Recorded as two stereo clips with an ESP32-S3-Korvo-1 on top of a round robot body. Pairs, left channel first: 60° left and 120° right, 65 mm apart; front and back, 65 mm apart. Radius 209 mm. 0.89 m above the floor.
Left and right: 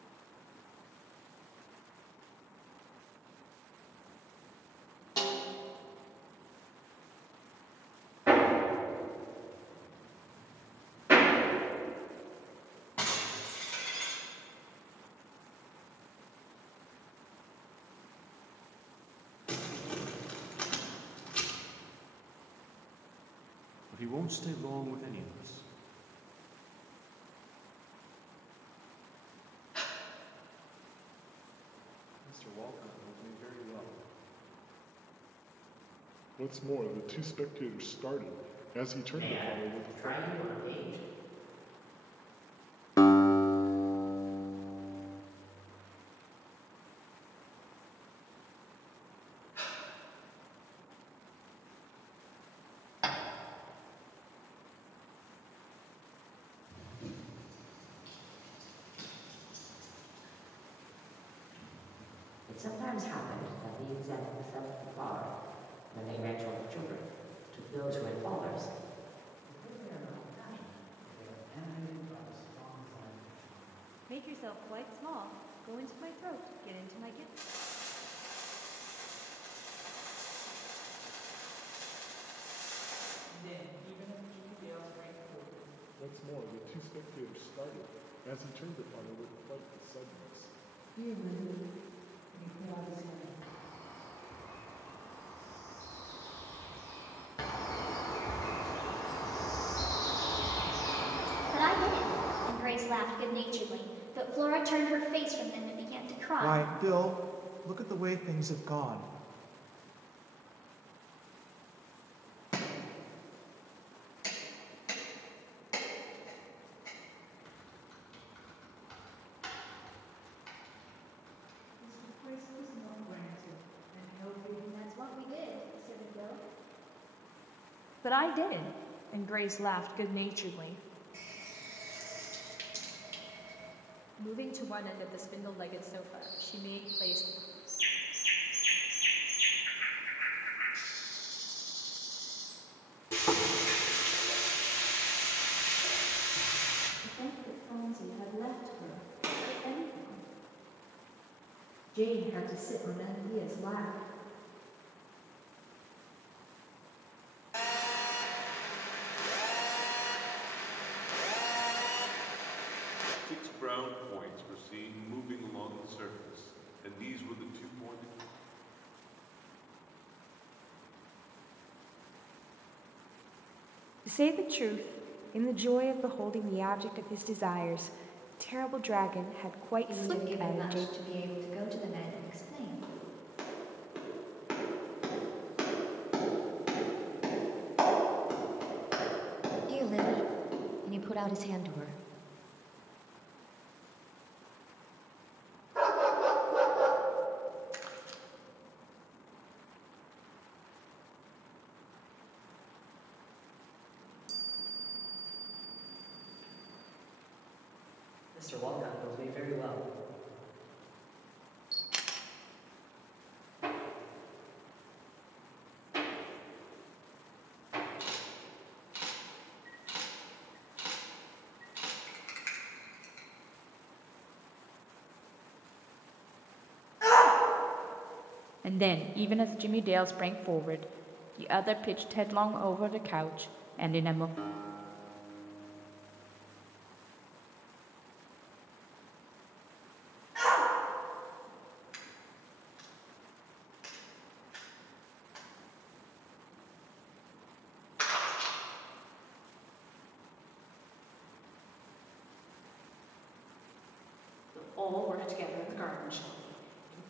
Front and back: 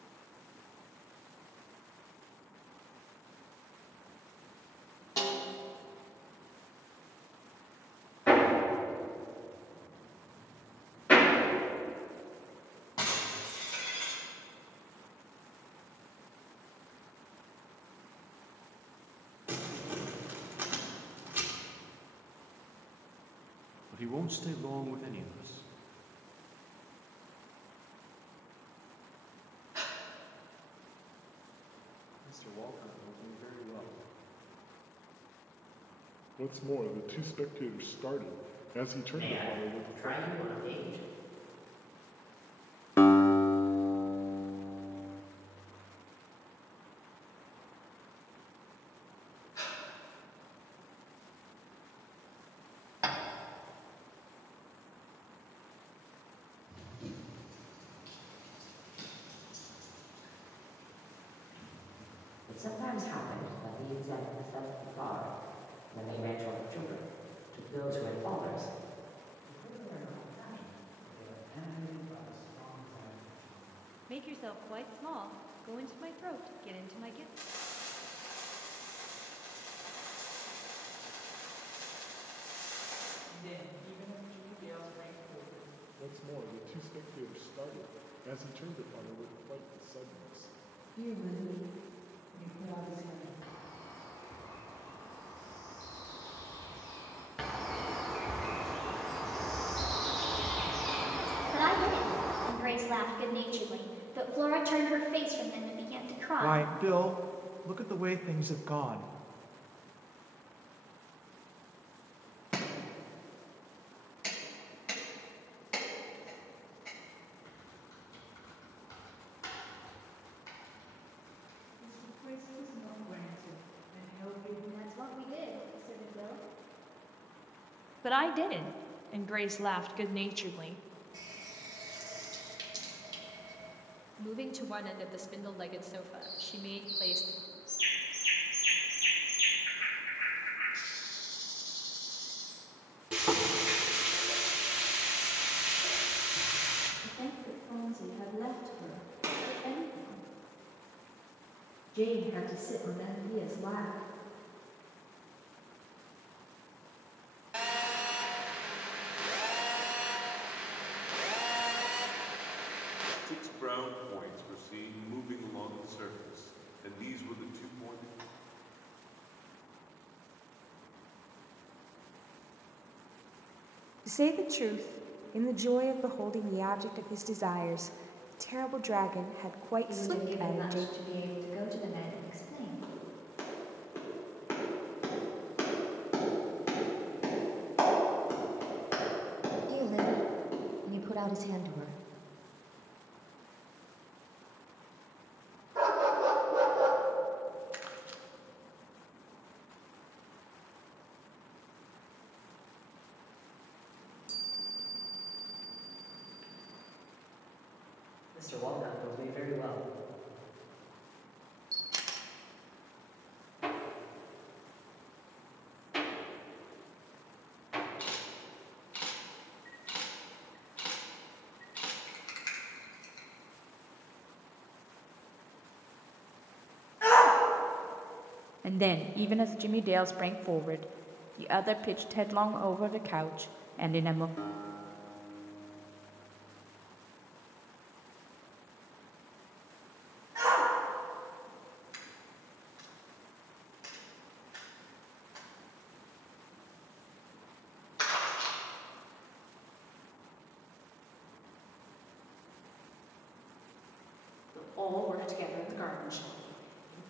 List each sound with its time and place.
5.2 s a snare drum: 40° left, 0.6 m
8.3 s hammering: 65° right, 2.0 m
13.0 s breaking glass: 5° right, 1.4 m
19.5 s crumpling: 125° left, 1.7 m
23.9 s a man speaking: 140° right, 0.8 m
29.7 s breathing: 135° left, 0.7 m
32.2 s a man speaking: 10° right, 1.0 m
36.4 s a man speaking: straight ahead, 0.8 m
39.1 s a man speaking: 35° left, 3.5 m
43.0 s a guitar: 40° left, 0.5 m
49.5 s breathing: 10° left, 3 m
53.0 s tapping: 145° right, 1.1 m
56.7 s running footsteps: 100° left, 2 m; by 62.4 s 20° right, 6 m
62.5 s a woman speaking: 25° right, 3 m
69.5 s a man speaking: 25° right, 3.5 m
74.1 s a woman speaking: 120° right, 0.9 m
77.4 s frying: 10° left, 1.7 m
83.2 s a woman speaking: 70° right, 3 m
86.0 s a man speaking: 115° left, 0.8 m
91.0 s a woman speaking: 60° left, 1.7 m
93.4 s a bird: 15° left, 1.6 m
97.4 s a bird: 80° left, 0.6 m
101.5 s a woman speaking: 130° right, 1.5 m
106.4 s a man speaking: 125° right, 0.5 m
112.5 s chopping: 70° left, 1.8 m
117.5 s typing on a keyboard: 20° right, 3.5 m
121.8 s a woman speaking: 45° left, 3 m
124.7 s a woman speaking: 120° right, 1.4 m
128.0 s a woman speaking: 80° left, 0.6 m
131.1 s a running tap: 170° right, 0.8 m
134.2 s a woman speaking: 90° left, 1.0 m
136.2 s a bird: 15° left, 1.5 m
143.1 s frying: 105° left, 1.4 m
147.0 s a woman speaking: 30° left, 3 m
149.2 s a gunshot: 155° right, 1.4 m
151.9 s a woman speaking: 25° left, 1.2 m
157.5 s a phone buzzing: 105° left, 0.9 m
163.3 s a man speaking: 5° left, 1.3 m
168.2 s tapping: 125° right, 0.8 m
174.1 s a woman speaking: 175° right, 0.6 m
179.9 s a woman speaking: 25° right, 2.5 m
182.8 s a clap: 45° right, 3 m
189.7 s a woman speaking: 155° left, 0.7 m
195.8 s a dog barking: 160° left, 0.9 m
197.7 s crumpling: 135° right, 1.2 m
204.0 s a chime: 115° right, 0.9 m
208.3 s a man speaking: 35° right, 2.5 m
211.7 s a camera shutter: 165° left, 0.7 m
213.6 s hammering: 90° right, 1.2 m
218.0 s a camera shutter: 65° right, 1.4 m
222.1 s a rattle: 10° left, 0.8 m
227.0 s a shout: 45° left, 1.0 m
228.6 s a woman speaking: 160° right, 0.5 m
234.4 s a guitar: 5° right, 1.3 m
240.3 s a shout: 160° left, 1.9 m
241.9 s a dropped coin: 165° left, 1.1 m
248.0 s crumpling: 5° right, 1.3 m
254.6 s a woman speaking: straight ahead, 1.9 m